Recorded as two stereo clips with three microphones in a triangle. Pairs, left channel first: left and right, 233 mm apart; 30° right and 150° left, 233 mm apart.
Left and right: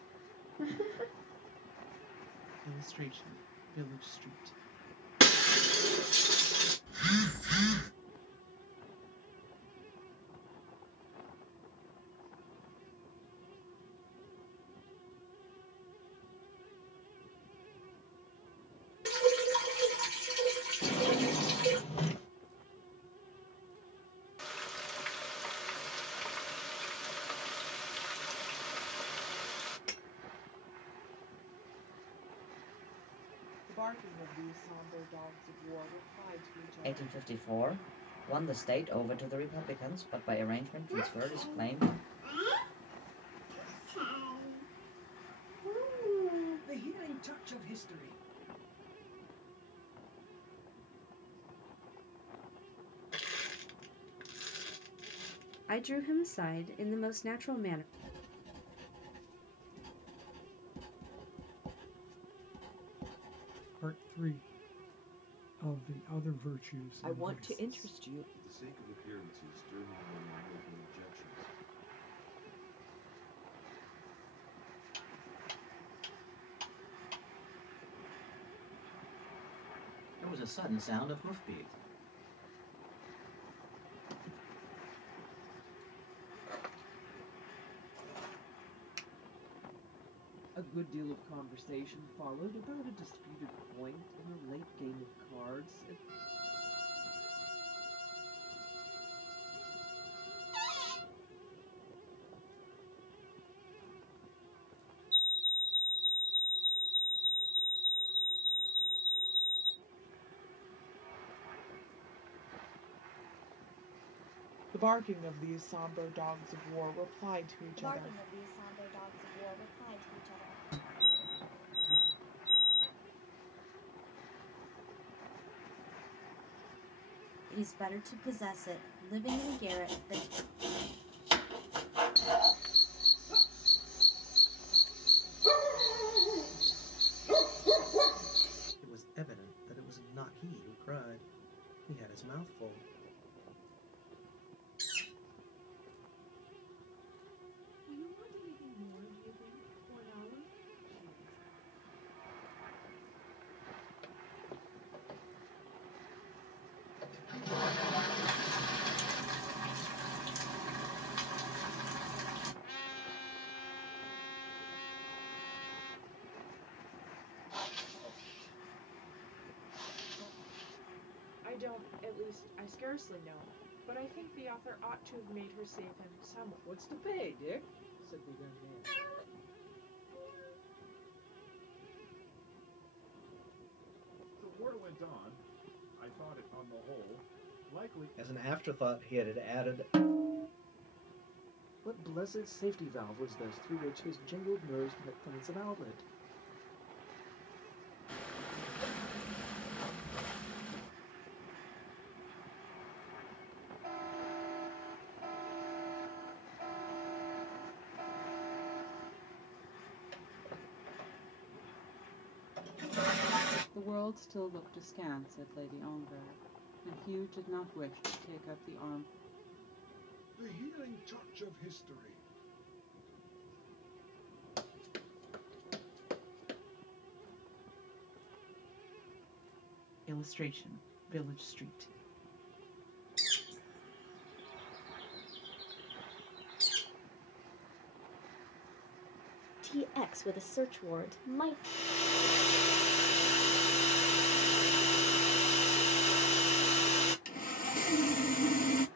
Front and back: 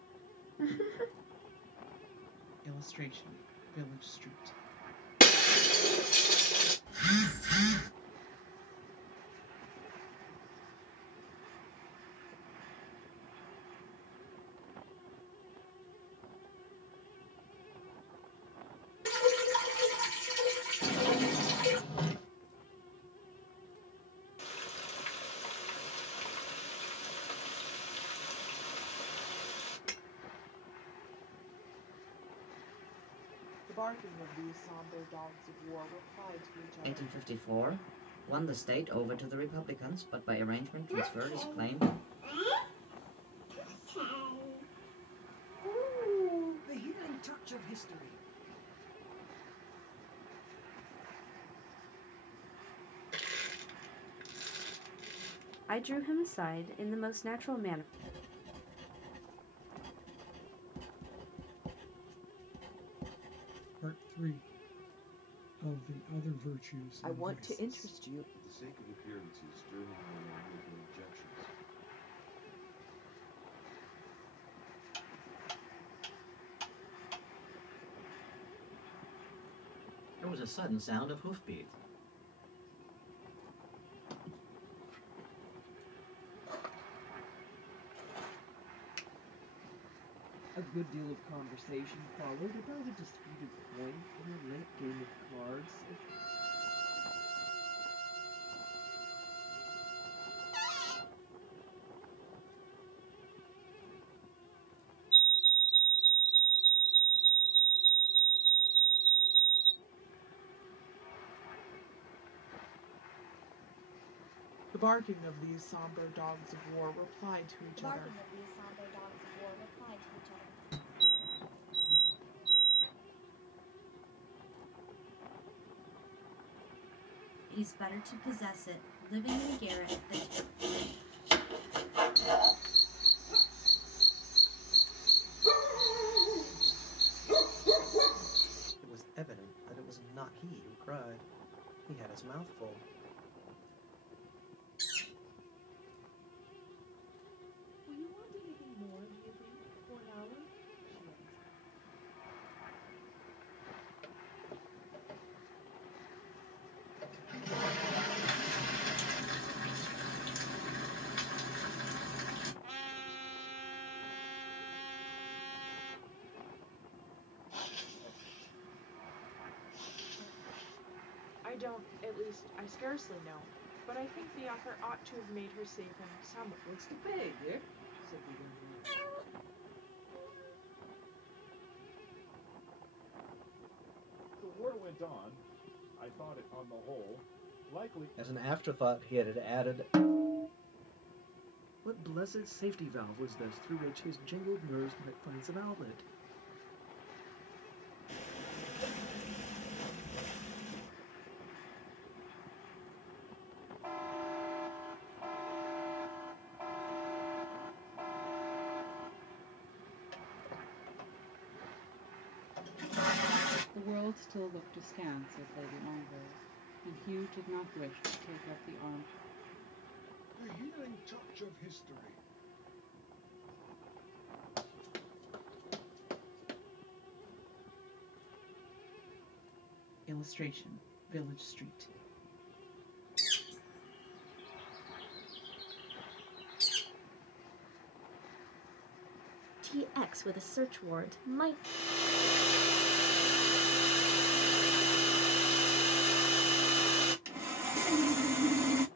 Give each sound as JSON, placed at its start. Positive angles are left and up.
{"t": 0.6, "sound": "laughter", "azimuth_deg": -30, "distance_m": 1.0}
{"t": 2.6, "sound": "a woman speaking", "azimuth_deg": -75, "distance_m": 0.9}
{"t": 5.2, "sound": "breaking glass", "azimuth_deg": -80, "distance_m": 1.3}
{"t": 6.9, "sound": "a phone buzzing", "azimuth_deg": -65, "distance_m": 1.2}
{"t": 19.1, "sound": "dripping", "azimuth_deg": -55, "distance_m": 1.6}
{"t": 20.8, "sound": "a drawer", "azimuth_deg": 30, "distance_m": 0.6}
{"t": 24.4, "sound": "frying", "azimuth_deg": 0, "distance_m": 0.6}
{"t": 29.9, "sound": "breaking glass", "azimuth_deg": -40, "distance_m": 1.4}
{"t": 33.7, "sound": "a woman speaking", "azimuth_deg": -100, "distance_m": 0.7}
{"t": 36.8, "sound": "a man speaking", "azimuth_deg": 140, "distance_m": 0.8}
{"t": 40.9, "sound": "a child speaking", "azimuth_deg": -95, "distance_m": 1.3}
{"t": 46.7, "sound": "a man speaking", "azimuth_deg": -55, "distance_m": 1.8}
{"t": 53.1, "sound": "crushing", "azimuth_deg": 115, "distance_m": 0.6}
{"t": 55.7, "sound": "a woman speaking", "azimuth_deg": 50, "distance_m": 0.6}
{"t": 57.9, "sound": "writing", "azimuth_deg": -150, "distance_m": 0.8}
{"t": 63.8, "sound": "a man speaking", "azimuth_deg": 5, "distance_m": 0.6}
{"t": 67.0, "sound": "a woman speaking", "azimuth_deg": -85, "distance_m": 0.5}
{"t": 68.3, "sound": "a man speaking", "azimuth_deg": -70, "distance_m": 1.5}
{"t": 74.9, "sound": "cutlery clinking", "azimuth_deg": -40, "distance_m": 1.1}
{"t": 80.2, "sound": "a man speaking", "azimuth_deg": -45, "distance_m": 1.6}
{"t": 84.1, "sound": "footsteps", "azimuth_deg": -125, "distance_m": 1.6}
{"t": 89.0, "sound": "a finger snap", "azimuth_deg": -15, "distance_m": 0.6}
{"t": 90.5, "sound": "a woman speaking", "azimuth_deg": -145, "distance_m": 0.8}
{"t": 96.1, "sound": "a violin", "azimuth_deg": -75, "distance_m": 1.2}
{"t": 100.5, "sound": "a cupboard door", "azimuth_deg": -20, "distance_m": 0.7}
{"t": 105.1, "sound": "a fire alarm", "azimuth_deg": -45, "distance_m": 1.6}
{"t": 114.7, "sound": "a woman speaking", "azimuth_deg": -30, "distance_m": 0.5}
{"t": 117.8, "sound": "a woman speaking", "azimuth_deg": 30, "distance_m": 0.5}
{"t": 120.7, "sound": "a fire alarm", "azimuth_deg": -10, "distance_m": 1.4}
{"t": 127.5, "sound": "a woman speaking", "azimuth_deg": -15, "distance_m": 0.9}
{"t": 129.3, "sound": "chopping", "azimuth_deg": -150, "distance_m": 1.0}
{"t": 132.2, "sound": "a dog barking", "azimuth_deg": 5, "distance_m": 1.2}
{"t": 138.8, "sound": "a man speaking", "azimuth_deg": 60, "distance_m": 0.7}
{"t": 144.8, "sound": "a bird", "azimuth_deg": -55, "distance_m": 0.9}
{"t": 147.9, "sound": "a woman speaking", "azimuth_deg": -110, "distance_m": 1.1}
{"t": 154.0, "sound": "a toilet flushing", "azimuth_deg": 20, "distance_m": 0.6}
{"t": 158.2, "sound": "frying", "azimuth_deg": -20, "distance_m": 1.4}
{"t": 162.6, "sound": "a trumpet", "azimuth_deg": 105, "distance_m": 0.9}
{"t": 167.5, "sound": "breathing", "azimuth_deg": 5, "distance_m": 0.7}
{"t": 171.4, "sound": "a woman speaking", "azimuth_deg": -115, "distance_m": 0.8}
{"t": 176.7, "sound": "a woman speaking", "azimuth_deg": 145, "distance_m": 0.7}
{"t": 178.8, "sound": "a cat meowing", "azimuth_deg": 110, "distance_m": 1.0}
{"t": 184.4, "sound": "a man speaking", "azimuth_deg": -105, "distance_m": 0.6}
{"t": 188.2, "sound": "a man speaking", "azimuth_deg": -140, "distance_m": 0.7}
{"t": 189.9, "sound": "a snare drum", "azimuth_deg": -140, "distance_m": 0.5}
{"t": 191.8, "sound": "a man speaking", "azimuth_deg": 160, "distance_m": 0.5}
{"t": 198.1, "sound": "breathing", "azimuth_deg": 5, "distance_m": 0.5}
{"t": 203.8, "sound": "a buzzer", "azimuth_deg": -125, "distance_m": 0.6}
{"t": 210.1, "sound": "a toilet flushing", "azimuth_deg": -55, "distance_m": 1.2}
{"t": 213.7, "sound": "a woman speaking", "azimuth_deg": 155, "distance_m": 0.6}
{"t": 218.0, "sound": "a gunshot", "azimuth_deg": 145, "distance_m": 0.6}
{"t": 220.4, "sound": "a man speaking", "azimuth_deg": -75, "distance_m": 1.3}
{"t": 224.6, "sound": "running footsteps", "azimuth_deg": -115, "distance_m": 1.5}
{"t": 230.1, "sound": "a woman speaking", "azimuth_deg": 10, "distance_m": 0.7}
{"t": 233.2, "sound": "a bird", "azimuth_deg": -55, "distance_m": 0.8}
{"t": 239.6, "sound": "a woman speaking", "azimuth_deg": 145, "distance_m": 0.6}
{"t": 241.6, "sound": "a hair dryer", "azimuth_deg": 30, "distance_m": 0.7}
{"t": 247.2, "sound": "sawing", "azimuth_deg": 80, "distance_m": 0.6}